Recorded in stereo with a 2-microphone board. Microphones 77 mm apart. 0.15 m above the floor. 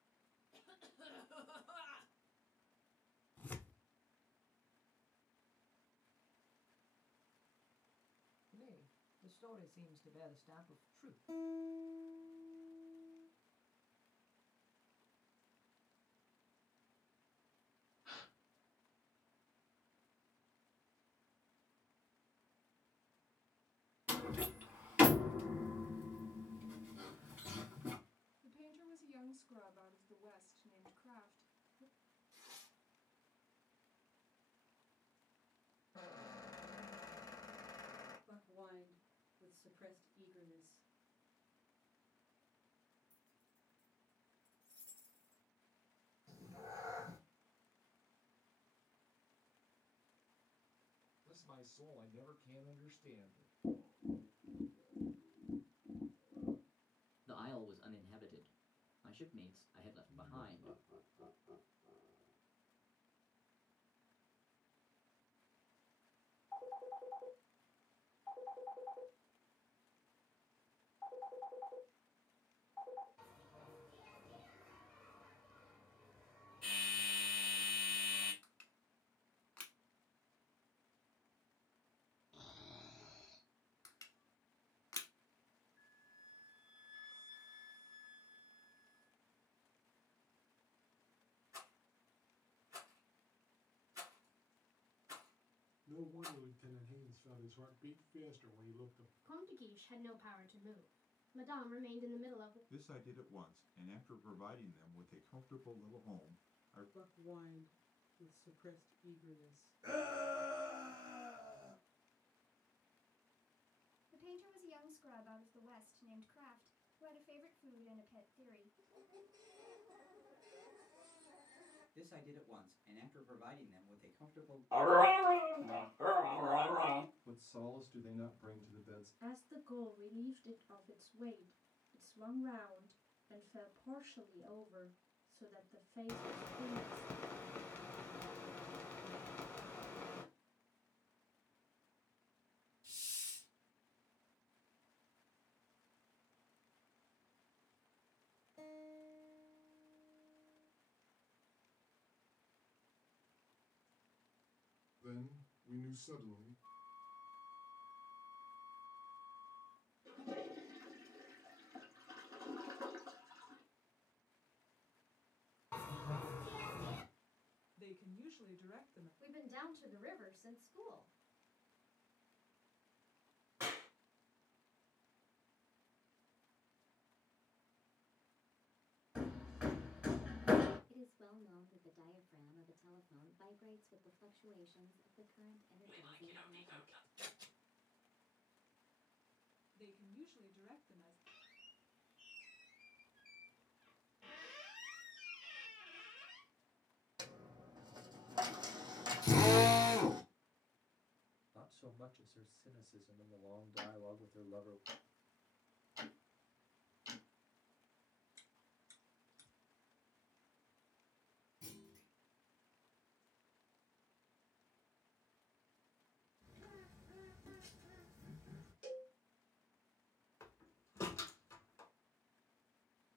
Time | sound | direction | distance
0.5 | a cough | centre (ahead or behind) | 1.6 m
3.4 | tearing paper | 20° left (ahead or behind) | 0.5 m
8.5 | a man speaking | 5° left (ahead or behind) | 1.2 m
11.3 | a guitar | 50° right (ahead or behind) | 1.4 m
18.1 | a gasp | centre (ahead or behind) | 1.7 m
24.1 | a door slam | 25° right (ahead or behind) | 1.9 m
28.4 | a woman speaking | centre (ahead or behind) | 1.3 m
30.9 | tapping | 55° right (ahead or behind) | 1.4 m
32.3 | tearing paper | 55° right (ahead or behind) | 2 m
36.0 | a squeak | 55° left (ahead or behind) | 0.9 m
38.3 | a woman speaking | 30° right (ahead or behind) | 1.8 m
43.1 | keys jangling | 70° right (ahead or behind) | 2.5 m
46.3 | a cat meowing | 50° right (ahead or behind) | 1.0 m
51.2 | a man speaking | 15° left (ahead or behind) | 1.3 m
53.6 | tapping | 40° left (ahead or behind) | 0.8 m
57.3 | a man speaking | 10° left (ahead or behind) | 1.5 m
60.1 | laughter | 30° right (ahead or behind) | 1.8 m
66.5 | a phone ringing | centre (ahead or behind) | 1.5 m
73.2 | a bell | 5° left (ahead or behind) | 1.6 m
78.4 | crushing | 15° left (ahead or behind) | 1.0 m
82.3 | snoring | 5° left (ahead or behind) | 0.8 m
83.8 | crushing | 50° left (ahead or behind) | 1.2 m
85.8 | a flute | 15° right (ahead or behind) | 2.5 m
91.5 | a rattle | 50° right (ahead or behind) | 1.8 m
95.9 | a man speaking | 40° right (ahead or behind) | 1.9 m
99.2 | a woman speaking | 35° right (ahead or behind) | 1.7 m
102.7 | a man speaking | 10° left (ahead or behind) | 1.1 m
106.9 | a woman speaking | 35° left (ahead or behind) | 1.7 m
109.8 | a shout | 55° right (ahead or behind) | 3 m
114.1 | a woman speaking | 20° right (ahead or behind) | 1.8 m
118.8 | a squeak | 70° right (ahead or behind) | 1.6 m
122.0 | a man speaking | 20° right (ahead or behind) | 2.5 m
124.7 | a dog barking | 45° right (ahead or behind) | 1.8 m
127.2 | a man speaking | 15° left (ahead or behind) | 1.7 m
129.2 | a woman speaking | 45° right (ahead or behind) | 1.4 m
136.1 | a pop | 20° left (ahead or behind) | 1.0 m
142.8 | a hiss | 50° right (ahead or behind) | 2.5 m
148.6 | a guitar | 50° right (ahead or behind) | 2 m
155.0 | a man speaking | 50° right (ahead or behind) | 2.5 m
156.6 | a flute | 20° right (ahead or behind) | 2 m
160.1 | a toilet flushing | 50° right (ahead or behind) | 1.3 m
165.7 | a bell | 25° left (ahead or behind) | 0.7 m
167.8 | a woman speaking | 20° left (ahead or behind) | 1.6 m
169.2 | a woman speaking | 45° right (ahead or behind) | 2 m
173.6 | a clap | 35° right (ahead or behind) | 1.8 m
179.2 | hammering | 15° right (ahead or behind) | 1.1 m
180.9 | a woman speaking | 5° left (ahead or behind) | 1.5 m
185.8 | whispering | 30° right (ahead or behind) | 2 m
187.2 | scissors | 75° right (ahead or behind) | 1.7 m
189.8 | a woman speaking | 10° right (ahead or behind) | 1.9 m
191.3 | a squeak | 5° right (ahead or behind) | 1.7 m
197.2 | a dropped coin | 85° right | 0.6 m
199.2 | a drill | 55° left (ahead or behind) | 1.3 m
201.5 | a man speaking | 5° right (ahead or behind) | 2.5 m
203.8 | ticking | 50° right (ahead or behind) | 1.4 m
208.4 | chewing | 45° right (ahead or behind) | 1.0 m
211.6 | a clunk | 60° right (ahead or behind) | 2.5 m
216.4 | a bird | 45° right (ahead or behind) | 1.2 m
218.8 | a cowbell | 15° right (ahead or behind) | 1.6 m
220.4 | a door slam | 35° left (ahead or behind) | 0.9 m